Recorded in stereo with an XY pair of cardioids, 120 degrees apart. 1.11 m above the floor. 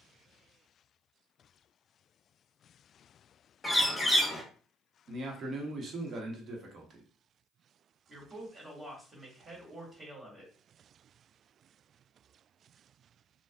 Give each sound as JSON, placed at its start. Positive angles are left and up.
{"t": 3.6, "sound": "a bird", "azimuth_deg": 10, "distance_m": 0.8}
{"t": 5.1, "sound": "a man speaking", "azimuth_deg": -50, "distance_m": 0.9}
{"t": 8.1, "sound": "a woman speaking", "azimuth_deg": -25, "distance_m": 1.1}